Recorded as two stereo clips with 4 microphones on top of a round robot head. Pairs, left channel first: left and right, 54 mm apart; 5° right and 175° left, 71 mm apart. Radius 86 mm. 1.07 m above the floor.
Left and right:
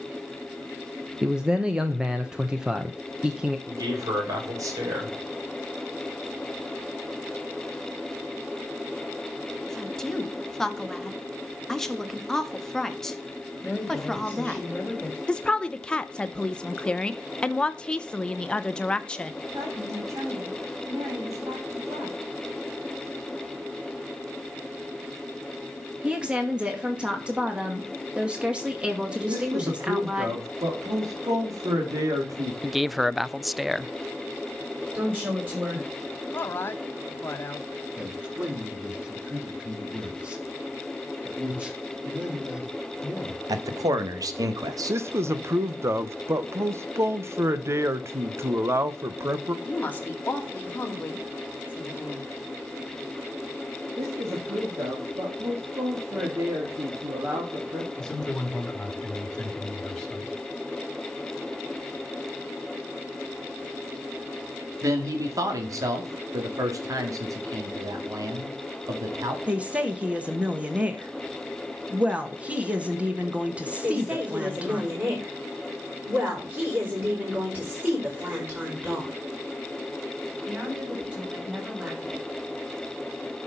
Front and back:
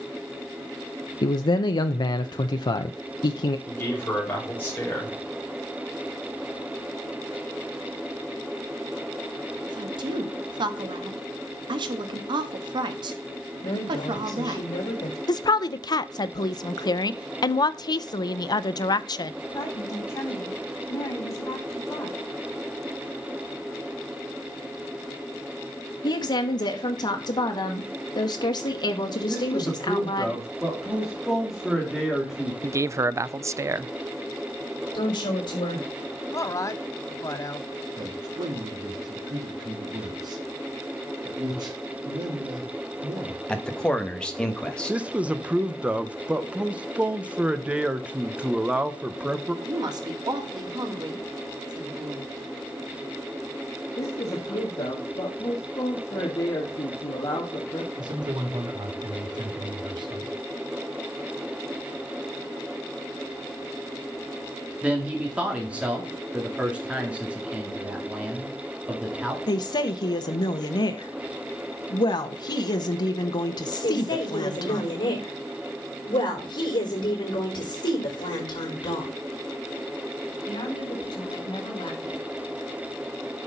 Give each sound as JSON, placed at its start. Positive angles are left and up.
{"t": 1.2, "sound": "a man speaking", "azimuth_deg": -15, "distance_m": 0.6}
{"t": 3.7, "sound": "a man speaking", "azimuth_deg": -70, "distance_m": 5.5}
{"t": 9.7, "sound": "a woman speaking", "azimuth_deg": 170, "distance_m": 1.5}
{"t": 13.6, "sound": "a woman speaking", "azimuth_deg": 10, "distance_m": 1.8}
{"t": 15.3, "sound": "a woman speaking", "azimuth_deg": 15, "distance_m": 0.7}
{"t": 19.5, "sound": "a woman speaking", "azimuth_deg": -60, "distance_m": 6.5}
{"t": 26.0, "sound": "a woman speaking", "azimuth_deg": -20, "distance_m": 2.0}
{"t": 29.3, "sound": "a man speaking", "azimuth_deg": -95, "distance_m": 2.5}
{"t": 32.6, "sound": "a man speaking", "azimuth_deg": 180, "distance_m": 0.5}
{"t": 34.9, "sound": "a woman speaking", "azimuth_deg": -30, "distance_m": 5.5}
{"t": 36.3, "sound": "a man speaking", "azimuth_deg": 40, "distance_m": 1.2}
{"t": 38.0, "sound": "a man speaking", "azimuth_deg": -160, "distance_m": 3.5}
{"t": 43.5, "sound": "a man speaking", "azimuth_deg": -85, "distance_m": 1.2}
{"t": 44.9, "sound": "a man speaking", "azimuth_deg": -115, "distance_m": 1.1}
{"t": 49.6, "sound": "a woman speaking", "azimuth_deg": 150, "distance_m": 2.5}
{"t": 54.0, "sound": "a man speaking", "azimuth_deg": -50, "distance_m": 1.8}
{"t": 58.0, "sound": "a man speaking", "azimuth_deg": 165, "distance_m": 3.5}
{"t": 64.8, "sound": "a man speaking", "azimuth_deg": -110, "distance_m": 2.0}
{"t": 69.5, "sound": "a woman speaking", "azimuth_deg": -25, "distance_m": 1.3}
{"t": 73.8, "sound": "a woman speaking", "azimuth_deg": -30, "distance_m": 5.0}
{"t": 80.5, "sound": "a woman speaking", "azimuth_deg": -20, "distance_m": 5.0}